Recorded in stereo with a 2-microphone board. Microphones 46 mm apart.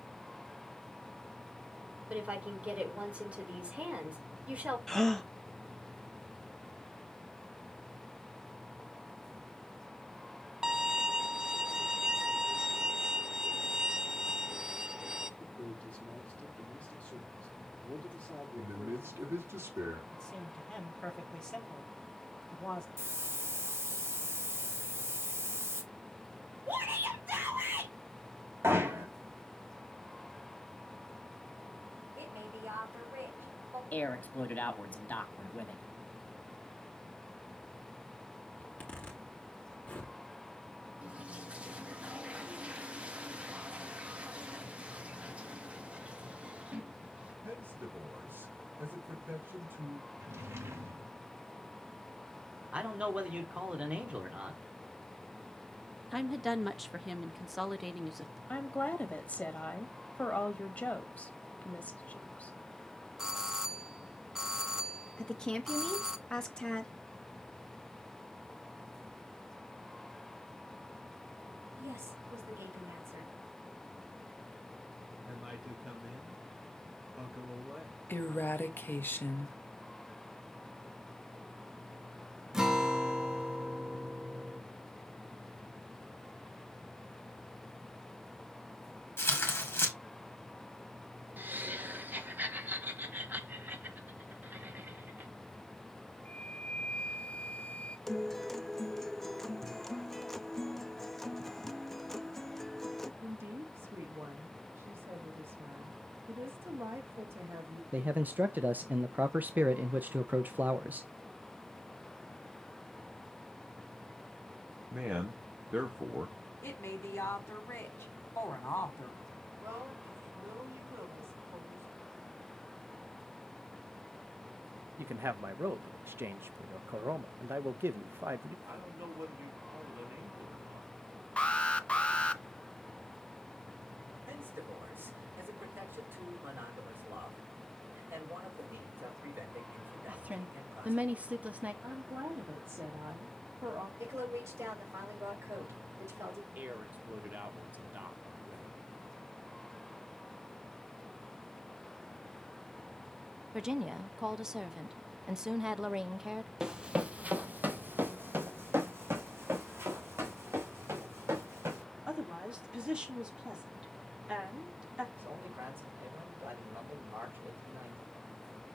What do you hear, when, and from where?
2.1 s a woman speaking: 30° right (ahead or behind), 3 m
4.9 s a gasp: 10° left (ahead or behind), 1.1 m
10.6 s a violin: 15° right (ahead or behind), 0.6 m
15.4 s a man speaking: 35° left (ahead or behind), 2.5 m
18.6 s a man speaking: 70° right (ahead or behind), 3 m
20.1 s a man speaking: 15° left (ahead or behind), 2.5 m
23.0 s a hiss: 80° right, 3.5 m
26.7 s a shout: 40° right (ahead or behind), 3.5 m
28.6 s hammering: 65° right (ahead or behind), 4.5 m
32.2 s a woman speaking: 55° right (ahead or behind), 5 m
33.9 s a man speaking: 40° left (ahead or behind), 1.5 m
38.6 s a zipper: 30° left (ahead or behind), 2.5 m
41.0 s a toilet flushing: 30° right (ahead or behind), 1.4 m
47.4 s a man speaking: 55° right (ahead or behind), 3 m
50.2 s a drawer: 80° right, 1.6 m
52.7 s a man speaking: 30° right (ahead or behind), 2.0 m
56.1 s a woman speaking: centre (ahead or behind), 0.8 m
58.5 s a woman speaking: 40° left (ahead or behind), 1.5 m
63.2 s a doorbell: 10° right (ahead or behind), 0.8 m
65.2 s a woman speaking: 25° left (ahead or behind), 0.7 m
71.8 s a woman speaking: 80° right, 4 m
75.2 s a man speaking: 10° right (ahead or behind), 1.3 m
78.1 s a woman speaking: 50° left (ahead or behind), 1.2 m
82.5 s a guitar: 10° right (ahead or behind), 1.5 m
89.2 s tearing paper: 60° left (ahead or behind), 2 m
91.4 s laughter: 45° right (ahead or behind), 1.8 m
96.2 s a flute: 40° left (ahead or behind), 1.4 m
98.1 s a guitar: 5° left (ahead or behind), 0.6 m
103.2 s a woman speaking: 65° right (ahead or behind), 1.9 m
107.9 s a man speaking: 40° right (ahead or behind), 0.6 m
114.9 s a man speaking: 30° right (ahead or behind), 1.1 m
116.6 s a woman speaking: 65° left (ahead or behind), 2 m
119.6 s a woman speaking: 80° right, 3.5 m
125.0 s a man speaking: 60° right (ahead or behind), 0.5 m
128.7 s a man speaking: 65° right (ahead or behind), 2.5 m
131.4 s an alarm: 30° left (ahead or behind), 0.7 m
134.3 s a man speaking: 55° right (ahead or behind), 5 m
140.1 s a woman speaking: 35° right (ahead or behind), 1.2 m
141.8 s a woman speaking: 70° right (ahead or behind), 1.8 m
144.0 s a woman speaking: 80° right, 3.5 m
146.6 s a man speaking: 35° right (ahead or behind), 1.2 m
153.5 s a woman speaking: 15° right (ahead or behind), 0.6 m
156.6 s running footsteps: 15° right (ahead or behind), 1.0 m; by 161.8 s 75° right (ahead or behind), 4 m
162.1 s a woman speaking: 20° right (ahead or behind), 2 m
165.2 s a man speaking: 55° right (ahead or behind), 3 m